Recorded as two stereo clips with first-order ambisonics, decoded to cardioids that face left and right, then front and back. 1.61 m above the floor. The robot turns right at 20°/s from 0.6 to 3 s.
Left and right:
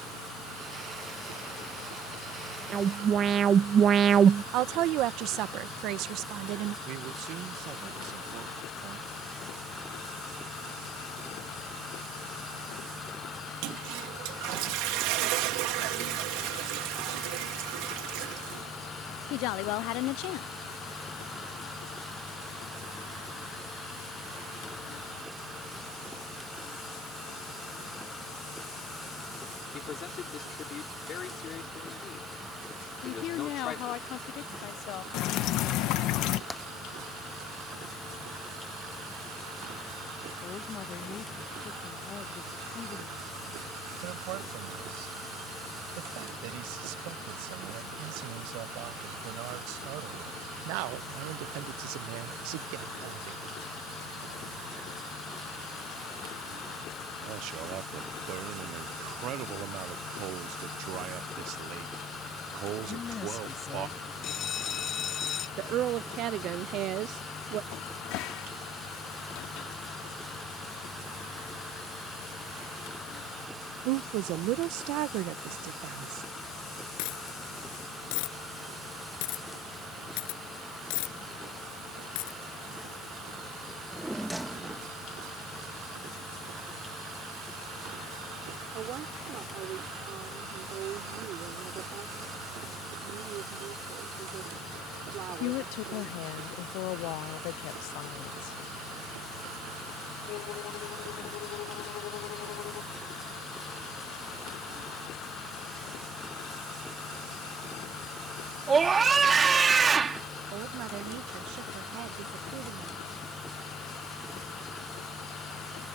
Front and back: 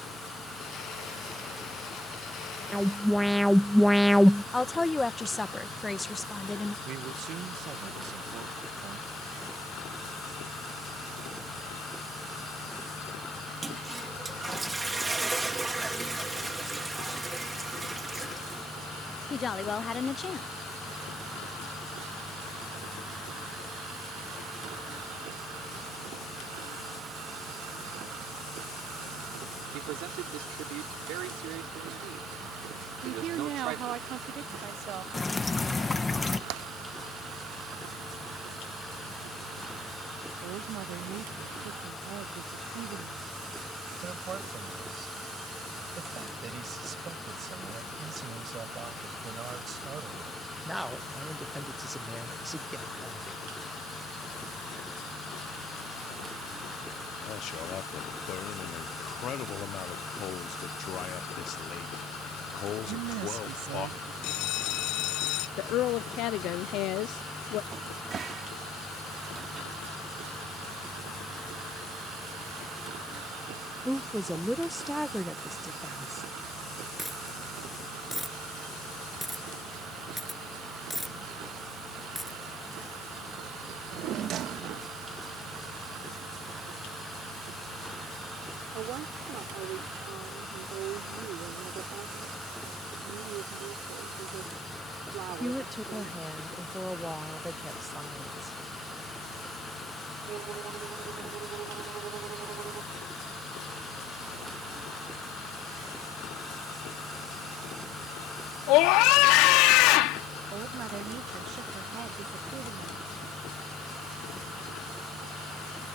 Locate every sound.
2.7 s an alarm: 90° right; by 4.4 s 85° right
4.5 s a woman speaking: 80° right
6.8 s a man speaking: 130° right
13.6 s a toilet flushing: 100° right
19.3 s a woman speaking: 70° left
29.7 s a man speaking: 150° left
33.0 s a woman speaking: 130° left
35.1 s dripping: 75° left
36.5 s tapping: 175° left
40.4 s a woman speaking: 150° left
44.0 s a man speaking: 115° right
50.6 s a man speaking: 90° right
57.2 s a man speaking: 50° right
62.9 s a woman speaking: 155° left
64.2 s a bell: 30° left
65.6 s a woman speaking: 40° right
67.7 s a cupboard door: 115° left
73.8 s a woman speaking: 90° right
77.0 s a dropped coin: 90° left
83.7 s a drawer: 175° right
88.7 s a woman speaking: 135° right
95.4 s a woman speaking: 90° left
100.3 s a violin: 125° left
108.7 s a scream: 20° right
110.5 s a woman speaking: 125° right